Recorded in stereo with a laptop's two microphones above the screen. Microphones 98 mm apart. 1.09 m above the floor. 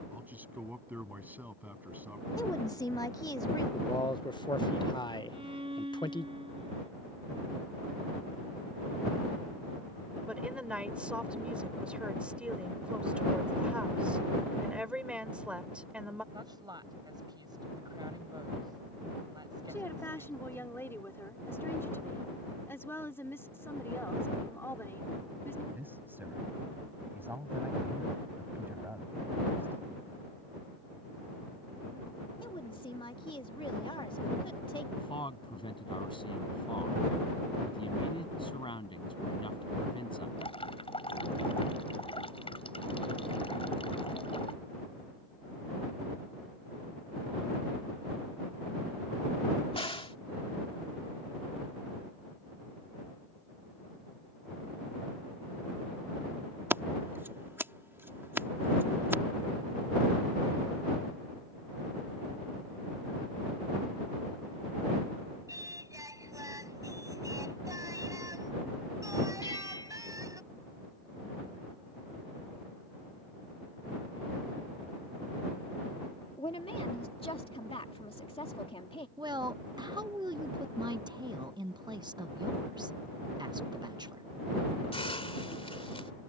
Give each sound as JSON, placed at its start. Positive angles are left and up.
{"t": 0.1, "sound": "a man speaking", "side_deg": -20}
{"t": 2.4, "sound": "a woman speaking", "side_deg": 40}
{"t": 3.7, "sound": "a man speaking", "side_deg": 50}
{"t": 5.3, "sound": "a violin", "side_deg": -80}
{"t": 10.3, "sound": "a woman speaking", "side_deg": -10}
{"t": 16.3, "sound": "a woman speaking", "side_deg": -45}
{"t": 19.7, "sound": "a woman speaking", "side_deg": 25}
{"t": 25.7, "sound": "a man speaking", "side_deg": -20}
{"t": 32.4, "sound": "a woman speaking", "side_deg": 60}
{"t": 35.0, "sound": "a man speaking", "side_deg": 60}
{"t": 40.4, "sound": "dripping", "side_deg": 70}
{"t": 49.7, "sound": "a crack", "side_deg": 70}
{"t": 56.7, "sound": "scissors", "side_deg": -25}
{"t": 65.5, "sound": "singing", "side_deg": -35}
{"t": 69.4, "sound": "a bell", "side_deg": 50}
{"t": 76.4, "sound": "a woman speaking", "side_deg": 75}
{"t": 79.2, "sound": "a woman speaking", "side_deg": -50}
{"t": 84.9, "sound": "a hiss", "side_deg": 75}